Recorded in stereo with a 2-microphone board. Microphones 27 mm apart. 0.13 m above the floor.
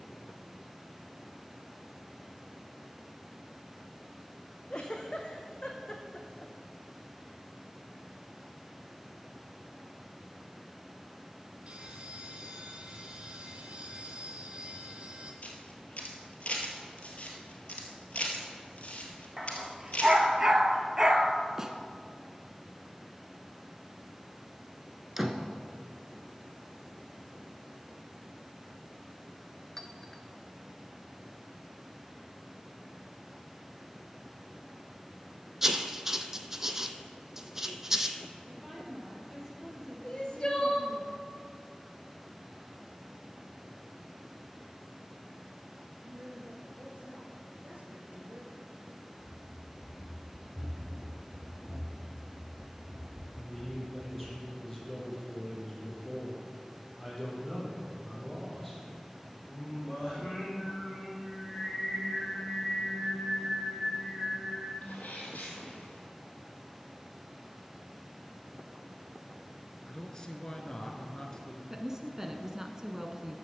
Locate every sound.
4.7 s a giggle: 30° left (ahead or behind), 1.6 m
11.7 s a bell: 40° right (ahead or behind), 1.8 m
15.4 s a camera shutter: 50° left (ahead or behind), 2.5 m
19.4 s a dog barking: 25° right (ahead or behind), 1.0 m
21.6 s a snare drum: 20° right (ahead or behind), 0.9 m
25.2 s a door slam: 10° right (ahead or behind), 1.0 m
29.8 s a clink: 15° left (ahead or behind), 0.8 m
35.6 s writing: 15° right (ahead or behind), 0.8 m
38.5 s a woman speaking: 5° right (ahead or behind), 2.5 m
40.0 s crying: 30° left (ahead or behind), 1.5 m
46.0 s a man speaking: 55° right (ahead or behind), 2.5 m
49.2 s running footsteps: centre (ahead or behind), 4 m; by 54.4 s 60° right (ahead or behind), 3.5 m
53.4 s a man speaking: centre (ahead or behind), 4.5 m
59.5 s singing: 15° left (ahead or behind), 4.5 m
64.8 s a sneeze: 65° left (ahead or behind), 2 m
69.9 s a man speaking: 25° left (ahead or behind), 1.4 m
71.7 s a woman speaking: 20° right (ahead or behind), 1.0 m